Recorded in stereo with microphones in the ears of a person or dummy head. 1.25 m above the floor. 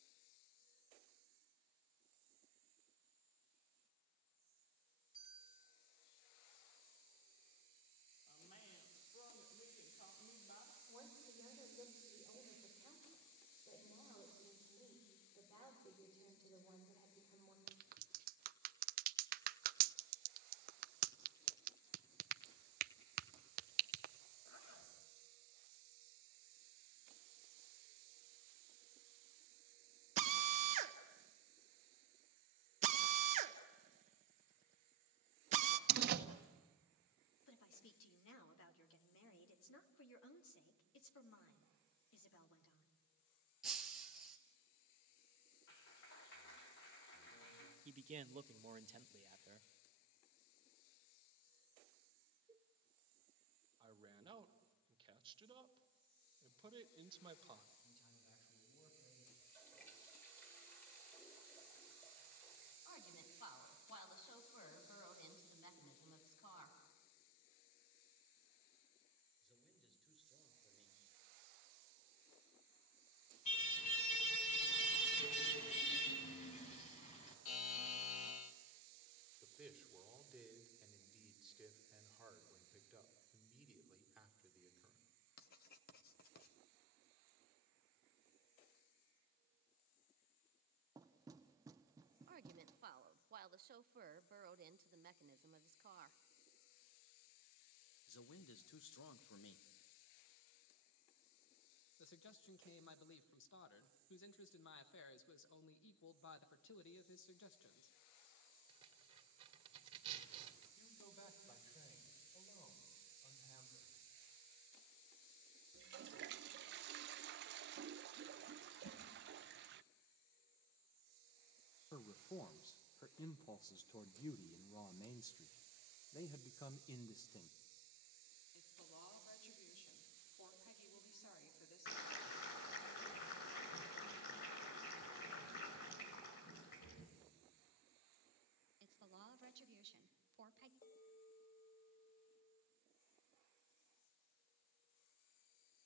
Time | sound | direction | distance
5.1 | a bell | 20° left (ahead or behind) | 4.5 m
8.3 | a woman speaking | 40° left (ahead or behind) | 3.5 m
10.9 | a woman speaking | 30° left (ahead or behind) | 6 m
17.7 | a crack | 45° right (ahead or behind) | 0.8 m
24.4 | a zipper | 85° left | 5 m
30.2 | a drill | 40° right (ahead or behind) | 1.6 m
35.9 | a door slam | 50° right (ahead or behind) | 1.7 m
37.5 | a woman speaking | 75° left (ahead or behind) | 3 m
43.6 | breaking glass | centre (ahead or behind) | 1.9 m
45.7 | a clap | 65° left (ahead or behind) | 3.5 m
47.9 | a man speaking | 35° right (ahead or behind) | 0.8 m
52.5 | a cowbell | 15° right (ahead or behind) | 1.7 m
53.8 | a man speaking | 25° right (ahead or behind) | 1.6 m
57.8 | a man speaking | 50° left (ahead or behind) | 9.5 m
59.4 | a toilet flushing | 10° left (ahead or behind) | 6 m
62.9 | a woman speaking | 45° left (ahead or behind) | 6 m
69.4 | a man speaking | 5° left (ahead or behind) | 6 m
73.5 | a car horn | 35° left (ahead or behind) | 5.5 m
77.5 | a buzzer | 75° left (ahead or behind) | 1.2 m
79.4 | a man speaking | 5° right (ahead or behind) | 3.5 m
85.4 | writing | 50° left (ahead or behind) | 1.2 m
91.0 | knocking | 15° right (ahead or behind) | 0.8 m
92.3 | a woman speaking | 45° right (ahead or behind) | 0.9 m
98.1 | a man speaking | 70° left (ahead or behind) | 0.9 m
102.0 | a man speaking | 65° left (ahead or behind) | 1.0 m
108.7 | tearing paper | 25° right (ahead or behind) | 2.5 m
110.8 | a man speaking | 30° left (ahead or behind) | 6.5 m
115.7 | a toilet flushing | 50° right (ahead or behind) | 0.5 m
118.8 | a whoosh | 70° left (ahead or behind) | 5.5 m
121.9 | a man speaking | 25° left (ahead or behind) | 0.6 m
128.5 | a woman speaking | 85° left | 3 m
131.8 | a clap | 55° left (ahead or behind) | 5.5 m
138.8 | a woman speaking | 60° right (ahead or behind) | 1.4 m
140.8 | a bell | 45° left (ahead or behind) | 2.5 m